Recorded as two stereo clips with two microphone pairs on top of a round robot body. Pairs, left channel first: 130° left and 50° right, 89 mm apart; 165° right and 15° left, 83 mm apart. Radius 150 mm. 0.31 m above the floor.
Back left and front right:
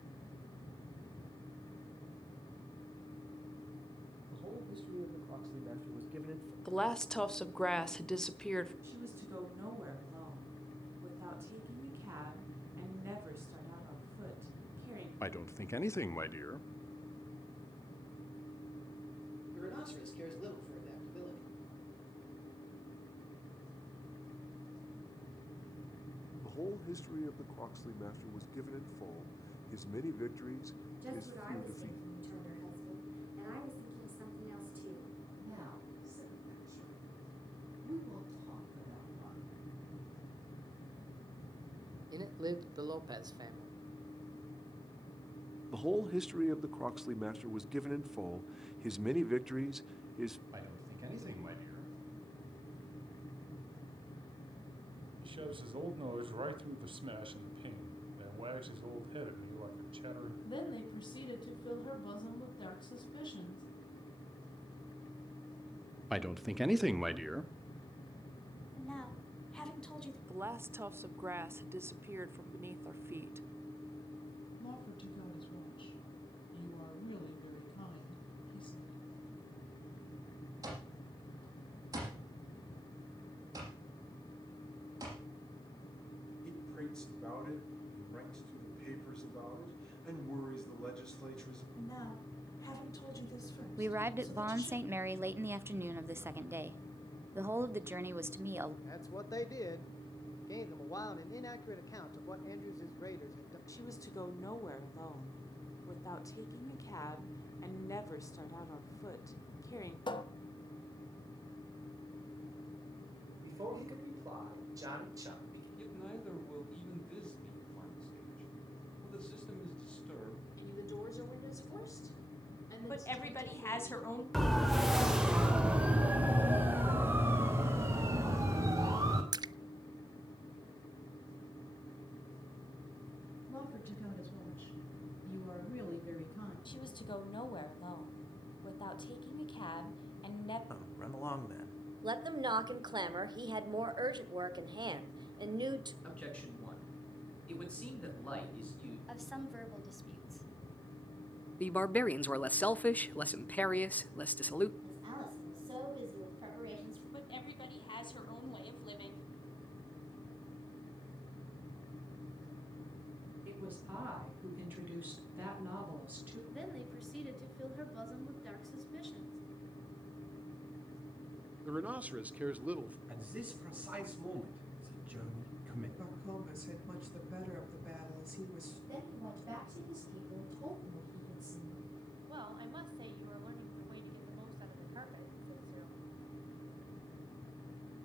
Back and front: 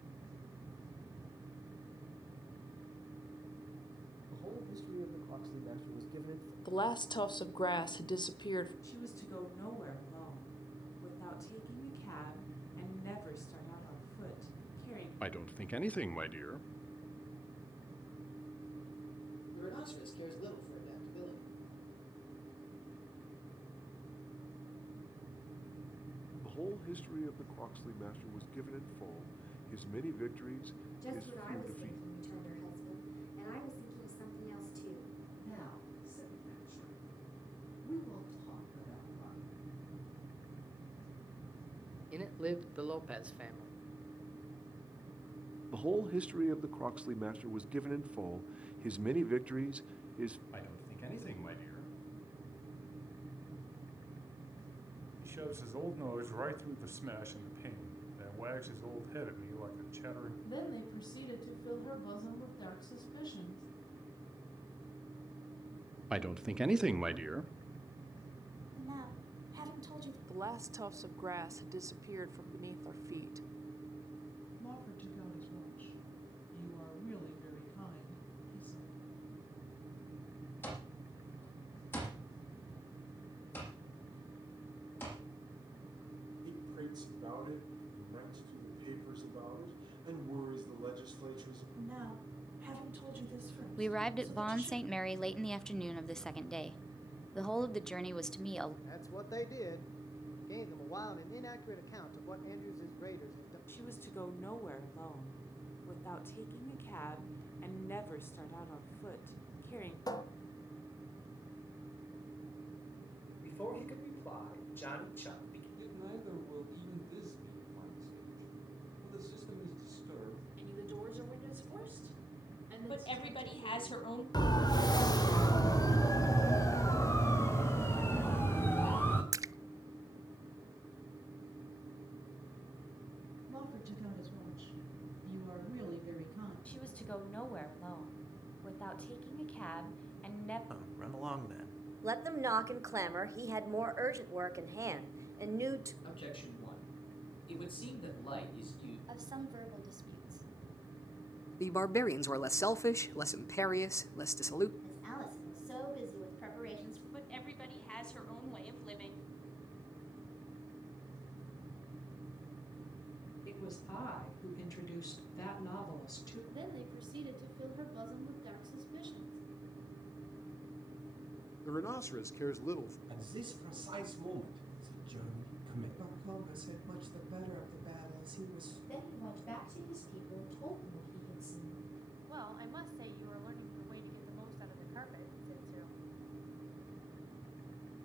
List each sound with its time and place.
4.3 s a man speaking: 25° right, 3 m; by 6.5 s 50° left, 1.7 m
6.7 s a woman speaking: 150° right, 1.6 m
8.8 s a woman speaking: 110° right, 5.5 m
15.2 s a man speaking: 120° left, 1.0 m
19.5 s a man speaking: 150° right, 7.5 m
26.4 s a man speaking: 120° left, 1.1 m
31.0 s a woman speaking: 115° right, 8.5 m
35.4 s a woman speaking: 100° right, 7 m
42.1 s a man speaking: 45° right, 1.6 m
45.7 s a man speaking: 45° left, 0.9 m
50.5 s a man speaking: 100° right, 3.5 m
55.2 s a man speaking: 40° right, 2 m
60.5 s a woman speaking: 160° left, 3 m
66.1 s a man speaking: 55° left, 1.0 m
68.8 s a woman speaking: 50° left, 3.5 m
70.3 s a woman speaking: 10° left, 1.2 m
74.6 s a woman speaking: 120° left, 3.5 m
80.6 s an alarm clock: 100° right, 7 m
86.4 s a man speaking: 50° left, 6.5 m
91.8 s a woman speaking: 80° left, 5.5 m
93.8 s a woman speaking: 70° right, 1.3 m
98.8 s a man speaking: 155° left, 1.2 m
103.7 s a woman speaking: 135° left, 1.8 m
110.1 s a cupboard door: 150° left, 1.4 m
113.4 s a man speaking: 100° right, 8.5 m
115.8 s a man speaking: 55° left, 2.5 m
120.6 s a woman speaking: 80° left, 7.5 m
122.9 s a woman speaking: 170° right, 3 m
124.3 s a siren: 145° right, 2.5 m; by 129.2 s 100° right, 4 m
129.3 s a splash: 15° right, 0.5 m
133.5 s a woman speaking: 70° left, 6 m
136.7 s a woman speaking: 120° left, 2.5 m
140.7 s a man speaking: 90° left, 1.9 m
142.0 s a woman speaking: 25° right, 2 m
146.0 s a man speaking: 150° right, 6 m
149.1 s a woman speaking: 45° left, 3 m
151.6 s a man speaking: 170° left, 0.9 m
154.8 s a woman speaking: 95° right, 4.5 m
157.1 s a woman speaking: 115° left, 3 m
163.4 s a woman speaking: 120° right, 8 m
166.5 s a woman speaking: 45° left, 7 m
171.7 s a man speaking: 120° right, 1.0 m
173.1 s a man speaking: 20° left, 7 m
176.0 s a woman speaking: 35° left, 7 m
178.9 s a woman speaking: 110° right, 8.5 m
182.3 s a woman speaking: 15° right, 3 m